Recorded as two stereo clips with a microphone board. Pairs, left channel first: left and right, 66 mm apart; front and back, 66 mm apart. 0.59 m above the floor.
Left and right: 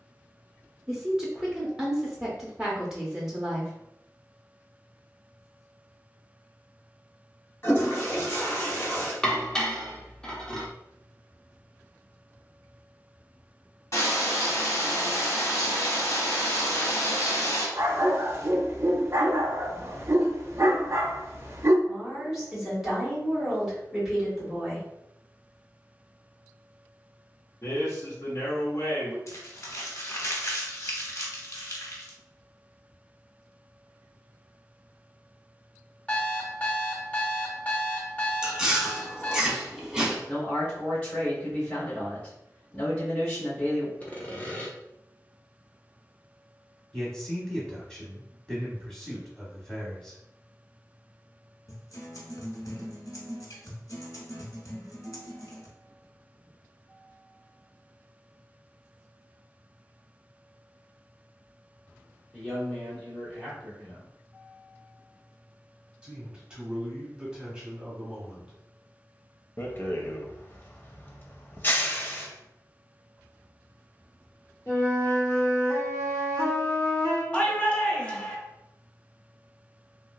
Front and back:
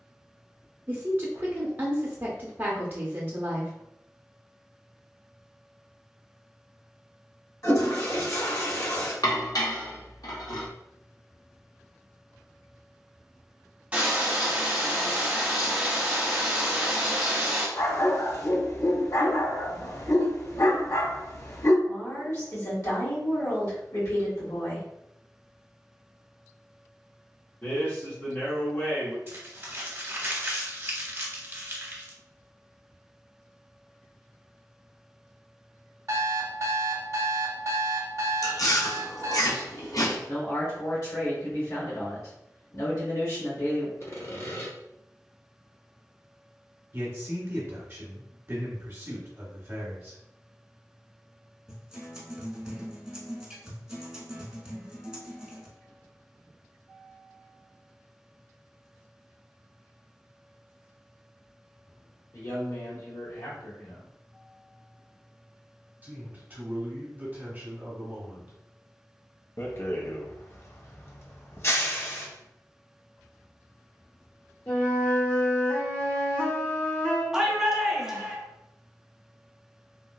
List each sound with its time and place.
0.9 s a woman speaking: 155° right, 0.7 m
7.6 s a toilet flushing: 35° left, 1.1 m
9.2 s dishes clattering: 10° left, 0.7 m
13.9 s frying: 115° left, 1.1 m
17.8 s a dog barking: 40° right, 0.6 m
21.9 s a woman speaking: 10° right, 1.8 m
27.6 s a man speaking: 50° left, 1.1 m
29.3 s crumpling: 125° left, 0.8 m
36.1 s an alarm clock: 155° left, 0.7 m
38.4 s chewing: 15° right, 0.8 m
40.3 s a man speaking: 20° left, 1.4 m
44.0 s sawing: 30° left, 0.7 m
46.9 s a man speaking: 170° left, 1.0 m
51.7 s a guitar: 105° left, 0.9 m
62.3 s a man speaking: straight ahead, 1.2 m
66.0 s a man speaking: 150° right, 1.2 m
69.6 s a rattle: 40° left, 0.5 m
74.7 s a flute: 55° left, 1.4 m
77.3 s a shout: 115° left, 0.6 m